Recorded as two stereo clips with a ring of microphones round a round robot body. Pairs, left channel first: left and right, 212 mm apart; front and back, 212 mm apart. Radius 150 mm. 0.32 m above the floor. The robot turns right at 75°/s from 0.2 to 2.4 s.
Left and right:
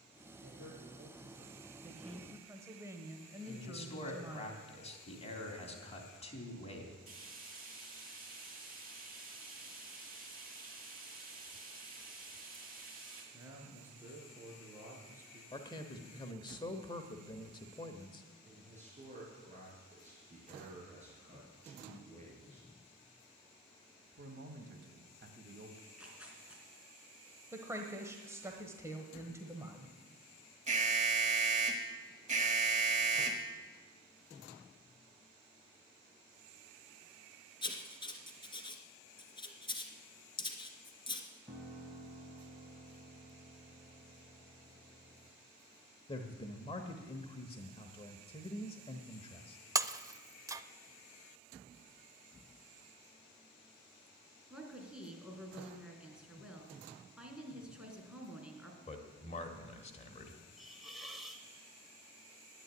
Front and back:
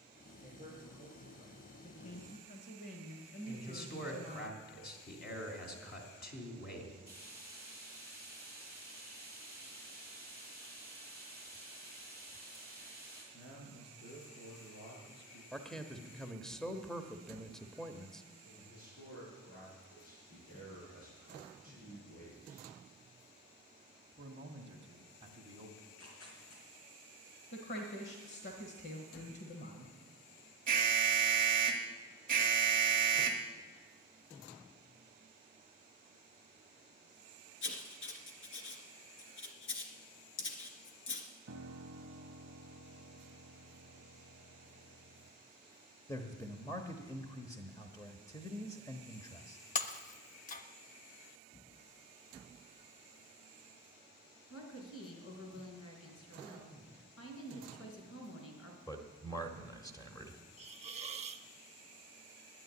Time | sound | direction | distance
0.4 | a man speaking | 130° right | 6 m
1.8 | a woman speaking | 60° right | 1.3 m
3.5 | a man speaking | 35° left | 3 m
7.1 | frying | 45° right | 8 m
13.3 | a man speaking | 10° right | 4.5 m
15.5 | a man speaking | 85° left | 0.9 m
18.4 | a man speaking | 35° right | 7 m
24.2 | a man speaking | 120° right | 1.7 m
25.8 | tearing paper | 5° right | 3.5 m
27.5 | a woman speaking | 15° right | 1.3 m
30.7 | an alarm | 140° right | 0.9 m
37.6 | writing | 20° left | 2.0 m
41.5 | a piano | 175° right | 1.2 m
46.1 | a man speaking | 60° left | 1.0 m
49.8 | breaking glass | 25° right | 0.6 m
54.5 | a woman speaking | 5° right | 4 m
58.9 | a man speaking | 60° left | 1.6 m
60.6 | a hiss | straight behind | 0.6 m